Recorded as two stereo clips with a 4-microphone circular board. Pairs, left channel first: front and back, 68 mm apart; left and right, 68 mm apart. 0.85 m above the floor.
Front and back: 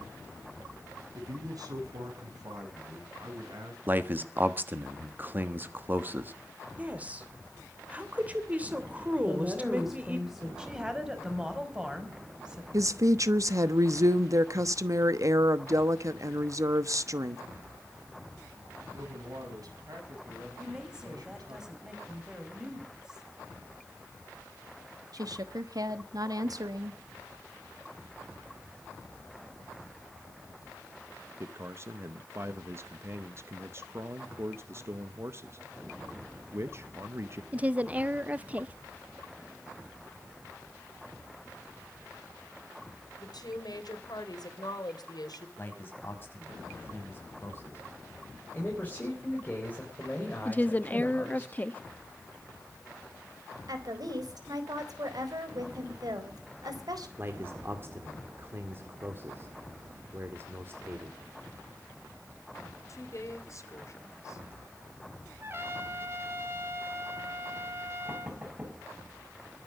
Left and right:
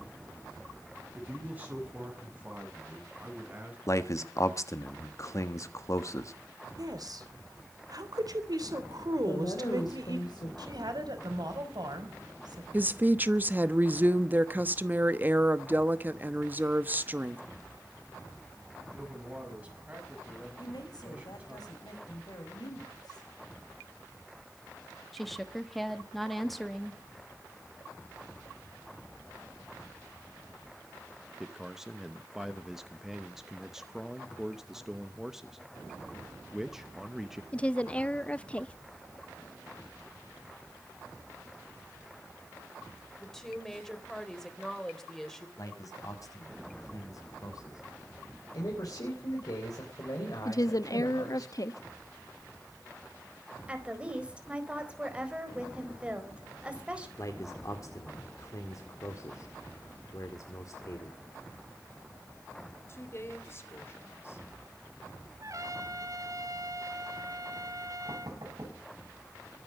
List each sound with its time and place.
1.1 s a man speaking: 155° right, 7 m
3.9 s a man speaking: 125° left, 1.5 m
6.8 s a woman speaking: 110° right, 2.5 m
9.2 s a woman speaking: 95° left, 3.5 m
10.6 s a woman speaking: 100° right, 4.5 m
12.7 s a woman speaking: 150° right, 1.0 m
18.9 s a man speaking: 160° right, 8 m
20.6 s a woman speaking: 100° left, 5.5 m
25.1 s a woman speaking: straight behind, 1.3 m
31.4 s a man speaking: 170° right, 1.0 m
37.5 s a woman speaking: 140° left, 0.5 m
43.2 s a woman speaking: 5° left, 3 m
45.6 s a man speaking: 55° left, 5.5 m
48.5 s a man speaking: 65° left, 5 m
50.5 s a woman speaking: 65° left, 1.0 m
53.7 s a woman speaking: 165° right, 4 m
57.2 s a man speaking: 125° left, 2.0 m
62.9 s a woman speaking: 40° left, 3 m
65.4 s a trumpet: 125° right, 2.5 m
68.1 s knocking: 115° right, 6 m